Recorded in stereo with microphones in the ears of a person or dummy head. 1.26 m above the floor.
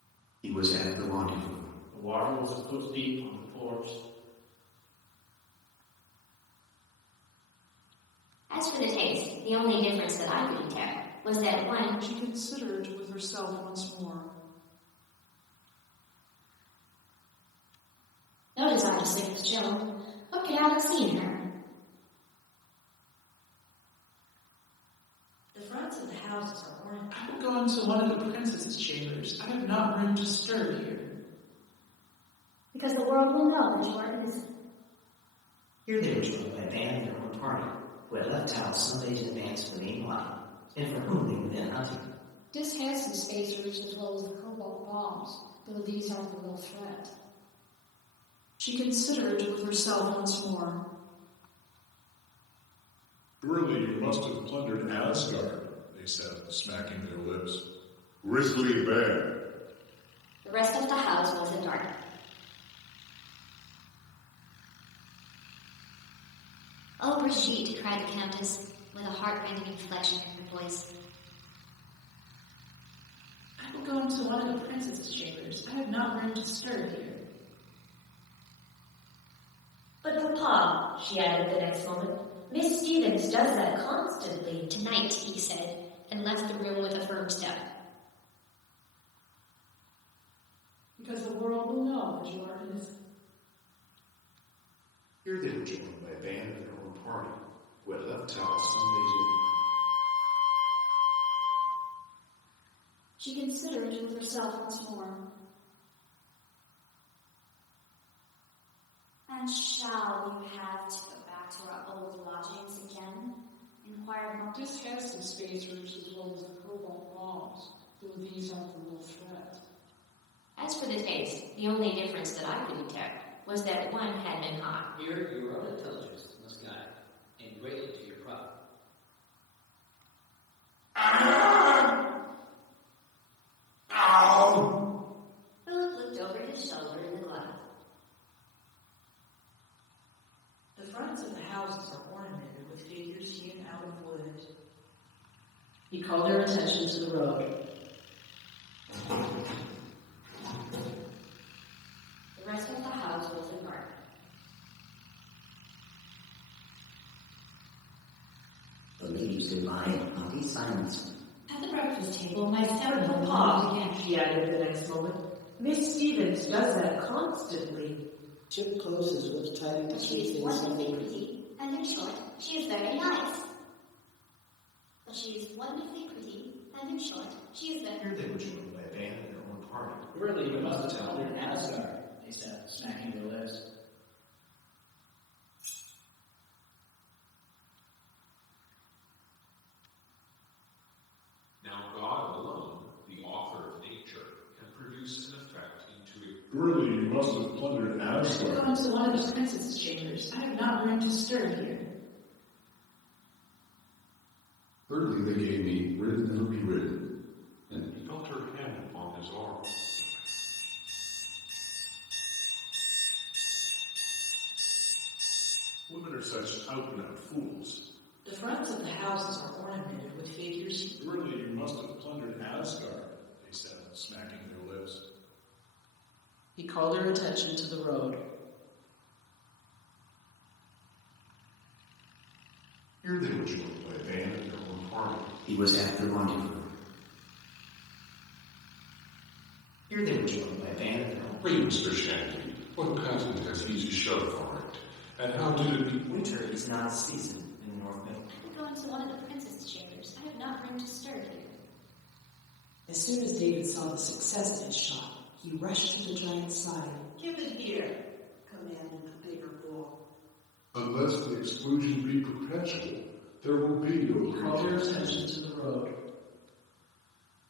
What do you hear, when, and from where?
0.4 s a man speaking: 10° right (ahead or behind), 0.5 m
1.9 s a man speaking: 35° left (ahead or behind), 1.7 m
8.5 s a woman speaking: 60° left (ahead or behind), 1.0 m
12.0 s a woman speaking: centre (ahead or behind), 0.6 m
18.6 s a woman speaking: 30° right (ahead or behind), 1.3 m
25.5 s a woman speaking: 35° left (ahead or behind), 1.7 m
27.1 s a woman speaking: 75° left (ahead or behind), 1.0 m
32.7 s a woman speaking: 10° right (ahead or behind), 0.7 m
35.9 s a man speaking: 10° right (ahead or behind), 0.9 m
42.5 s a woman speaking: 25° left (ahead or behind), 0.9 m
48.6 s a woman speaking: 85° left, 0.8 m
53.4 s a man speaking: 60° left (ahead or behind), 0.7 m
58.2 s a man speaking: centre (ahead or behind), 0.7 m
60.5 s a woman speaking: 60° left (ahead or behind), 0.9 m
67.0 s a woman speaking: 65° left (ahead or behind), 0.7 m
73.6 s a woman speaking: 60° right (ahead or behind), 0.6 m
80.0 s a woman speaking: centre (ahead or behind), 1.4 m
84.7 s a woman speaking: 35° left (ahead or behind), 0.7 m
91.0 s a woman speaking: 25° right (ahead or behind), 0.6 m
95.2 s a man speaking: 50° right (ahead or behind), 0.7 m
98.3 s a flute: 50° left (ahead or behind), 1.8 m
103.2 s a woman speaking: 35° right (ahead or behind), 0.6 m
109.3 s a woman speaking: 40° left (ahead or behind), 0.6 m
114.5 s a woman speaking: 35° right (ahead or behind), 1.3 m
120.6 s a woman speaking: 80° left, 0.8 m
125.0 s a man speaking: 30° right (ahead or behind), 1.4 m
130.9 s a shout: 5° right (ahead or behind), 1.3 m
135.7 s a woman speaking: 10° right (ahead or behind), 1.1 m
140.8 s a woman speaking: 25° left (ahead or behind), 1.7 m
145.9 s a woman speaking: 35° left (ahead or behind), 1.4 m
148.9 s a drawer: 10° right (ahead or behind), 0.6 m
152.4 s a woman speaking: 5° left (ahead or behind), 1.7 m
159.0 s a man speaking: 20° left (ahead or behind), 1.3 m
161.5 s a woman speaking: 35° left (ahead or behind), 1.5 m
162.9 s a woman speaking: 15° right (ahead or behind), 0.6 m
168.5 s a man speaking: 30° left (ahead or behind), 0.7 m
169.9 s a woman speaking: centre (ahead or behind), 1.9 m
175.1 s a woman speaking: 60° left (ahead or behind), 1.2 m
178.0 s a man speaking: 50° left (ahead or behind), 1.6 m
180.1 s a man speaking: 45° right (ahead or behind), 0.8 m
185.6 s keys jangling: 10° right (ahead or behind), 0.8 m
191.6 s a man speaking: 20° left (ahead or behind), 2.0 m
196.5 s a man speaking: 25° left (ahead or behind), 1.7 m
198.2 s a woman speaking: 5° right (ahead or behind), 0.9 m
204.9 s a man speaking: 55° right (ahead or behind), 0.7 m
207.9 s a man speaking: 10° left (ahead or behind), 1.1 m
209.6 s an alarm clock: 40° left (ahead or behind), 1.5 m
215.9 s a man speaking: 35° left (ahead or behind), 1.0 m
218.2 s a woman speaking: 25° right (ahead or behind), 1.1 m
221.0 s a man speaking: 55° left (ahead or behind), 0.7 m
226.6 s a woman speaking: 80° left, 0.5 m
233.0 s a man speaking: 35° left (ahead or behind), 1.4 m
235.5 s a man speaking: 50° left (ahead or behind), 1.2 m
239.9 s a man speaking: 35° left (ahead or behind), 1.3 m
241.4 s a man speaking: 35° left (ahead or behind), 1.2 m
246.1 s a man speaking: 65° left (ahead or behind), 1.3 m
248.3 s a woman speaking: 25° left (ahead or behind), 0.6 m
252.9 s a woman speaking: 60° left (ahead or behind), 0.8 m
257.2 s a woman speaking: 10° right (ahead or behind), 1.2 m
260.7 s a man speaking: 60° left (ahead or behind), 1.5 m
264.2 s a woman speaking: 55° left (ahead or behind), 1.7 m